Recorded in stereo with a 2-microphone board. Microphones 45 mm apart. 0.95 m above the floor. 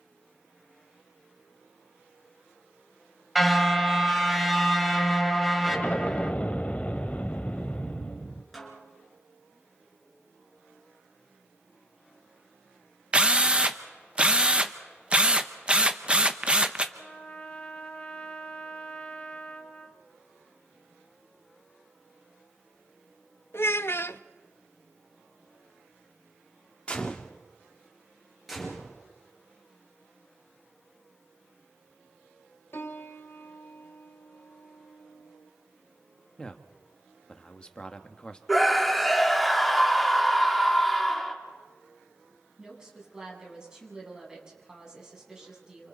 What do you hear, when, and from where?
3.4 s a car horn: centre (ahead or behind), 3 m
5.6 s an explosion: 30° left (ahead or behind), 1.0 m
8.5 s a snare drum: centre (ahead or behind), 6 m
13.1 s a drill: 25° right (ahead or behind), 1.0 m
16.9 s a trumpet: 30° left (ahead or behind), 2.5 m
23.5 s a child speaking: 60° left (ahead or behind), 0.8 m
26.9 s a gunshot: 25° left (ahead or behind), 2.5 m
28.5 s a gunshot: centre (ahead or behind), 8 m
32.7 s a piano: 60° left (ahead or behind), 2.5 m
36.4 s a man speaking: 20° left (ahead or behind), 1.5 m
38.5 s a scream: centre (ahead or behind), 2.5 m
42.6 s a woman speaking: 15° right (ahead or behind), 8.5 m